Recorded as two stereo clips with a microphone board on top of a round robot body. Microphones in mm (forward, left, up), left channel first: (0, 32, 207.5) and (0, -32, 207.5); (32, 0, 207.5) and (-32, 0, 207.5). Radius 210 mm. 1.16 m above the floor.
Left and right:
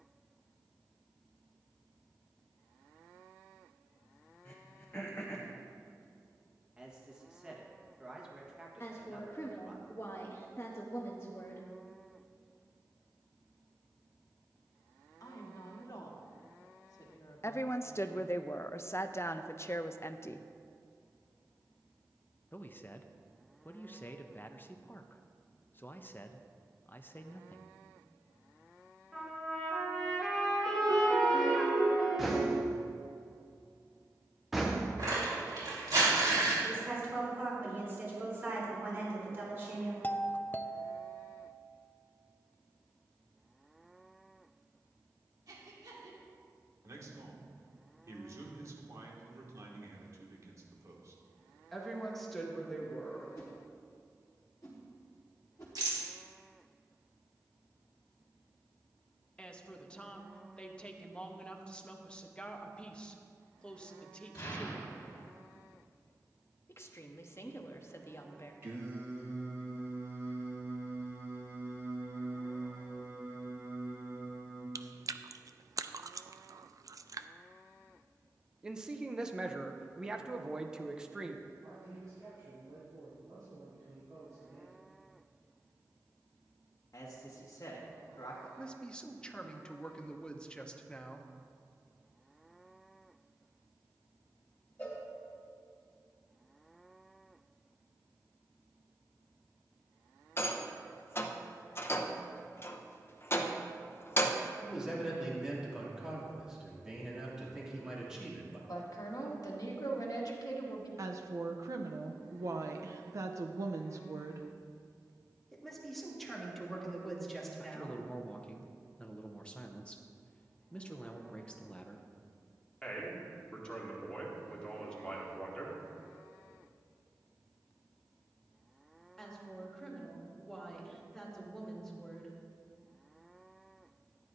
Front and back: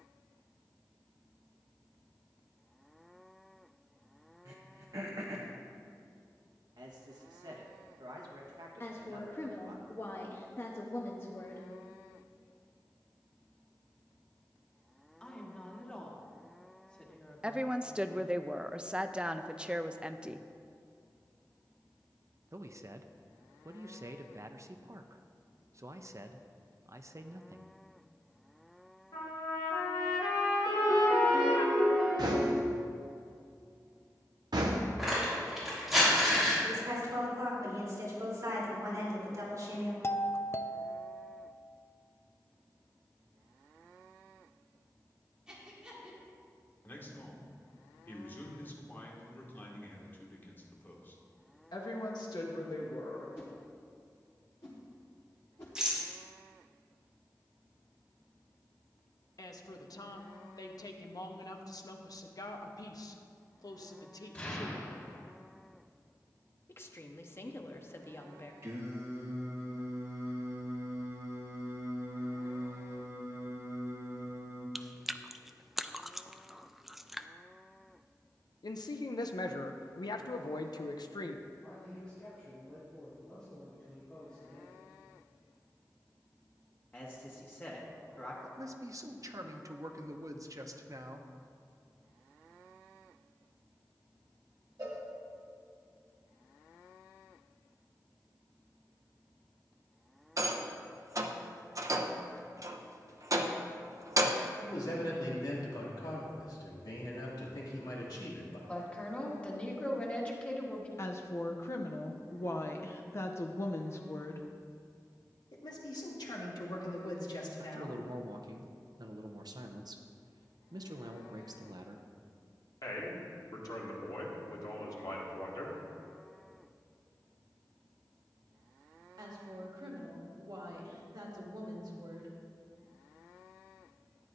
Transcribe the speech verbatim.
As for criminal, why, that's a woman's word. Everyone stood where they were or sat down if a chair was empty. Lily said, "What do you say to Battersea Park?" So I said, "I say nothing." It was past twelve o'clock when he had stitched both sides of one end of the double shingle. Next moment, he resumed his quiet, reclining attitude against the post. Everyone stood where they were. As for the time, they'd taken long enough to smoke a cigar apiece, close to the teeth, too. Extremely singular, said the young bear. In seeking this measure, we have to avoid two extremes. Arcane deception led forth no storm to oppose the answer. As Sissy said it, Dry... It must be so charming to work in the woods just now. He was evidently bent on conquest and vain enough to think he might achieve it by... But, Colonel, the Negro when educated will be... As for criminal, why, that's a woman's word. It must be so charming to work in the woods just now. After a little more walking and a little more silence, Mister Lamel breaks the ladder. "Eh?" returned the boy, with all his might of wonder. As for criminal, why, that's a woman's word.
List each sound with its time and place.
4.5 s throat clearing: 150° left, 0.5 m
6.8 s a man speaking: 170° right, 1.4 m
8.8 s a woman speaking: 45° left, 1.0 m
15.2 s a woman speaking: 75° left, 1.6 m
17.4 s a woman speaking: 110° left, 0.6 m
22.5 s a man speaking: 145° left, 0.6 m
29.1 s a trumpet: straight ahead, 1.3 m
30.6 s a piano: 15° right, 1.7 m
32.2 s knocking: 175° right, 0.5 m
35.0 s tearing paper: 95° right, 3.5 m
36.6 s a woman speaking: 145° right, 3.5 m
40.0 s a doorbell: 35° left, 0.7 m
45.5 s breathing: 105° right, 2 m
46.8 s a man speaking: 60° right, 2 m
51.7 s a woman speaking: straight ahead, 1.5 m
53.4 s a whoosh: 45° left, 1.1 m
55.8 s a rattle: 105° right, 1.7 m
59.4 s a woman speaking: 15° left, 1.0 m
64.3 s an explosion: 60° left, 2.5 m
66.7 s a woman speaking: 45° left, 1.1 m
68.6 s singing: 140° right, 1.9 m
74.8 s chewing: 95° right, 0.6 m
78.6 s a man speaking: 10° right, 0.6 m
81.6 s a man speaking: 75° right, 3 m
86.9 s a man speaking: 60° left, 1.4 m
88.4 s a man speaking: 165° left, 1.0 m
94.8 s a cowbell: 150° left, 1.6 m
100.4 s a rattle: 140° left, 0.7 m
104.6 s a man speaking: 10° right, 2.5 m
108.7 s a woman speaking: 70° left, 1.6 m
111.0 s a woman speaking: 50° right, 0.6 m
115.5 s a man speaking: straight ahead, 1.6 m
117.6 s a man speaking: 165° left, 0.7 m
122.8 s a man speaking: 15° left, 2 m
129.2 s a woman speaking: 175° left, 1.9 m